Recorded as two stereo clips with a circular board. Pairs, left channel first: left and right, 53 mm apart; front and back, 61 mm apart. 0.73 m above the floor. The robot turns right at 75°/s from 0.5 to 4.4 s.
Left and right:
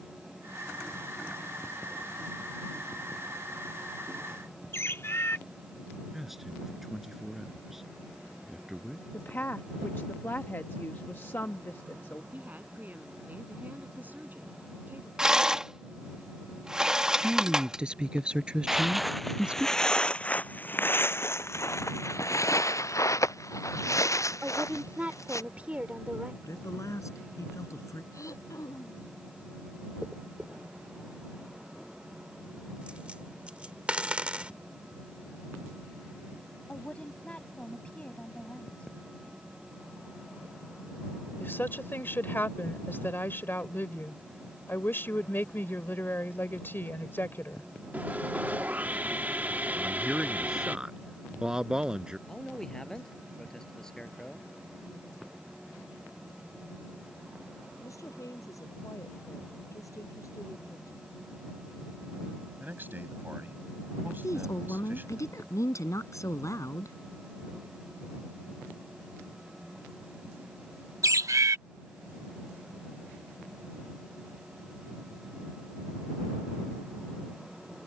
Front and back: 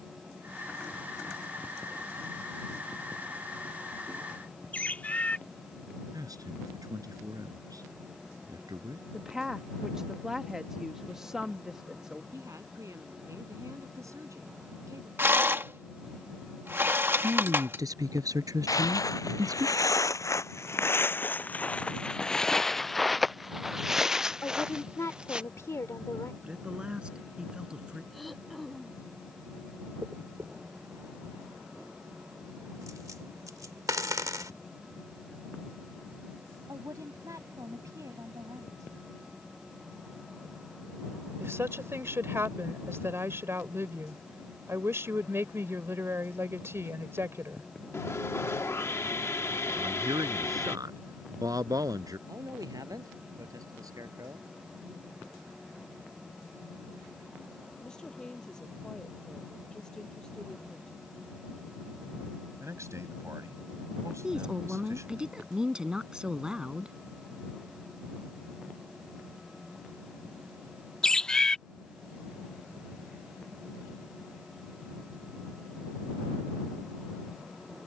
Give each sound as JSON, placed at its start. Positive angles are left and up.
{"t": 4.7, "sound": "a bird", "azimuth_deg": 65}
{"t": 6.1, "sound": "a man speaking", "azimuth_deg": -175}
{"t": 9.1, "sound": "a woman speaking", "azimuth_deg": 110}
{"t": 12.3, "sound": "a woman speaking", "azimuth_deg": -145}
{"t": 15.2, "sound": "a rattle", "azimuth_deg": -160}
{"t": 17.2, "sound": "a woman speaking", "azimuth_deg": -160}
{"t": 18.7, "sound": "footsteps", "azimuth_deg": -5}
{"t": 24.4, "sound": "a woman speaking", "azimuth_deg": -30}
{"t": 26.4, "sound": "a man speaking", "azimuth_deg": 110}
{"t": 28.1, "sound": "throat clearing", "azimuth_deg": 95}
{"t": 30.0, "sound": "a dropped coin", "azimuth_deg": -155}
{"t": 36.7, "sound": "a woman speaking", "azimuth_deg": 160}
{"t": 41.4, "sound": "a woman speaking", "azimuth_deg": 140}
{"t": 47.9, "sound": "sawing", "azimuth_deg": -35}
{"t": 49.8, "sound": "a man speaking", "azimuth_deg": -165}
{"t": 52.3, "sound": "a man speaking", "azimuth_deg": 170}
{"t": 57.8, "sound": "a woman speaking", "azimuth_deg": 80}
{"t": 62.6, "sound": "a man speaking", "azimuth_deg": -140}
{"t": 64.2, "sound": "a woman speaking", "azimuth_deg": 105}
{"t": 71.0, "sound": "a bird", "azimuth_deg": -75}